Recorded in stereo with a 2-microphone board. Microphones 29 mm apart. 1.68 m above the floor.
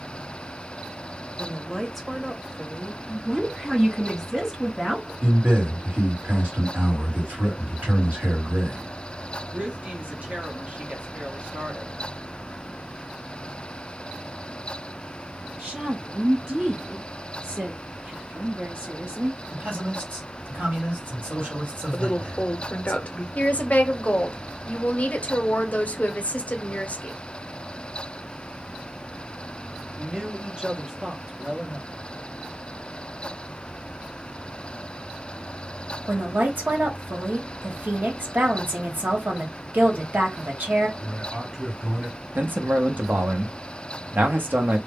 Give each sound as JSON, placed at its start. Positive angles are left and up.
{"t": 1.4, "sound": "a woman speaking", "side_deg": 0, "distance_m": 0.8}
{"t": 3.1, "sound": "a woman speaking", "side_deg": -10, "distance_m": 1.5}
{"t": 5.2, "sound": "a man speaking", "side_deg": -75, "distance_m": 1.4}
{"t": 9.5, "sound": "a woman speaking", "side_deg": -50, "distance_m": 1.0}
{"t": 15.6, "sound": "a woman speaking", "side_deg": -50, "distance_m": 0.6}
{"t": 19.5, "sound": "a man speaking", "side_deg": -65, "distance_m": 1.5}
{"t": 21.9, "sound": "a woman speaking", "side_deg": 45, "distance_m": 0.6}
{"t": 23.4, "sound": "a woman speaking", "side_deg": 50, "distance_m": 0.7}
{"t": 30.0, "sound": "a man speaking", "side_deg": -45, "distance_m": 1.1}
{"t": 36.1, "sound": "a woman speaking", "side_deg": -75, "distance_m": 1.1}
{"t": 41.0, "sound": "a man speaking", "side_deg": -10, "distance_m": 1.2}
{"t": 42.4, "sound": "a man speaking", "side_deg": -75, "distance_m": 0.8}